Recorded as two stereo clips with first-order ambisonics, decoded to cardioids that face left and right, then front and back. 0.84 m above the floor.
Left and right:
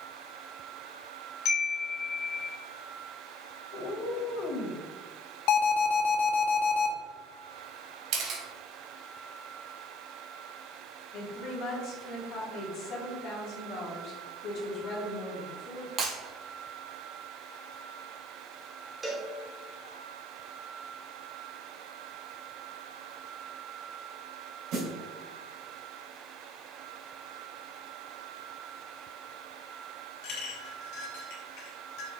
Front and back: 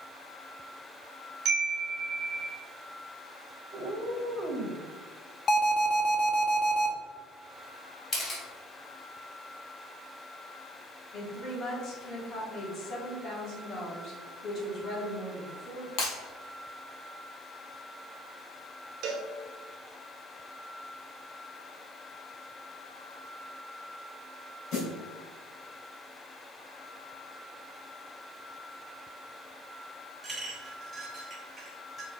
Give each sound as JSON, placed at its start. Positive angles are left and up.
{"t": 1.4, "sound": "a chime", "azimuth_deg": 120, "distance_m": 1.6}
{"t": 3.7, "sound": "a cat meowing", "azimuth_deg": 115, "distance_m": 1.1}
{"t": 5.5, "sound": "an alarm", "azimuth_deg": 65, "distance_m": 0.9}
{"t": 8.1, "sound": "a camera shutter", "azimuth_deg": -65, "distance_m": 1.5}
{"t": 11.1, "sound": "a woman speaking", "azimuth_deg": 50, "distance_m": 1.8}
{"t": 16.0, "sound": "breaking glass", "azimuth_deg": -35, "distance_m": 1.8}
{"t": 19.0, "sound": "a cowbell", "azimuth_deg": -170, "distance_m": 1.1}
{"t": 24.7, "sound": "a snare drum", "azimuth_deg": -50, "distance_m": 3.0}
{"t": 30.2, "sound": "a clink", "azimuth_deg": 95, "distance_m": 2.0}